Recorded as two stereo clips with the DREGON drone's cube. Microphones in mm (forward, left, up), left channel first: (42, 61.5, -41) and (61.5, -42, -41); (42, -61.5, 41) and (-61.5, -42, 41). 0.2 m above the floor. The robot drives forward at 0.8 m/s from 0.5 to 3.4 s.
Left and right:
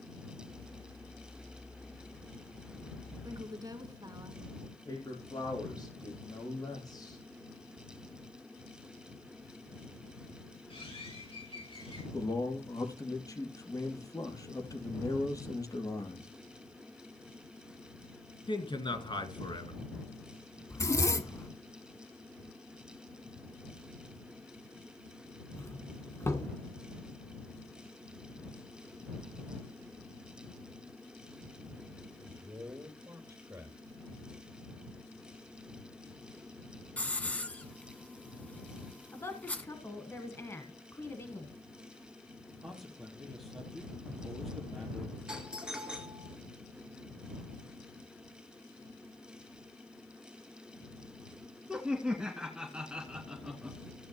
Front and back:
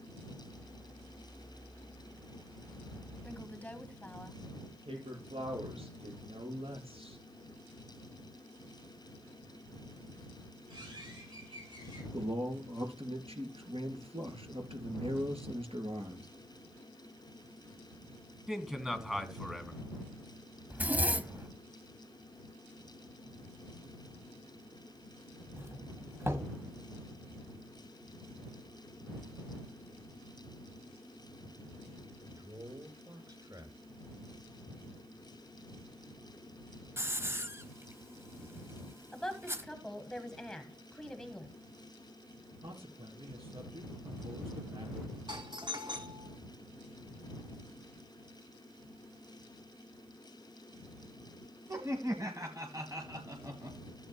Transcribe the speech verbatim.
Sprinkle the dough with flour. Caper flowers with no less. The long, obstinate cheeks ran flush up to the narrow, sinister eyes. Finn cannot hide forever. Above this couple, there was Anne, Queen of England. Consequently, a subject holds the matter.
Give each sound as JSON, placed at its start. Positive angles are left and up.
{"t": 3.2, "sound": "a woman speaking", "azimuth_deg": -70, "distance_m": 2.0}
{"t": 4.6, "sound": "a woman speaking", "azimuth_deg": 150, "distance_m": 5.5}
{"t": 10.7, "sound": "a bird", "azimuth_deg": 130, "distance_m": 8.5}
{"t": 12.1, "sound": "a man speaking", "azimuth_deg": 155, "distance_m": 3.5}
{"t": 18.5, "sound": "a man speaking", "azimuth_deg": 85, "distance_m": 2.0}
{"t": 20.7, "sound": "a zipper", "azimuth_deg": 110, "distance_m": 1.1}
{"t": 25.6, "sound": "a doorbell", "azimuth_deg": 130, "distance_m": 1.6}
{"t": 32.2, "sound": "a man speaking", "azimuth_deg": -145, "distance_m": 4.5}
{"t": 37.0, "sound": "a hiss", "azimuth_deg": 155, "distance_m": 1.4}
{"t": 39.1, "sound": "a woman speaking", "azimuth_deg": 70, "distance_m": 1.4}
{"t": 42.6, "sound": "a man speaking", "azimuth_deg": -170, "distance_m": 4.5}
{"t": 45.3, "sound": "a doorbell", "azimuth_deg": -160, "distance_m": 3.0}
{"t": 51.7, "sound": "laughter", "azimuth_deg": -155, "distance_m": 1.8}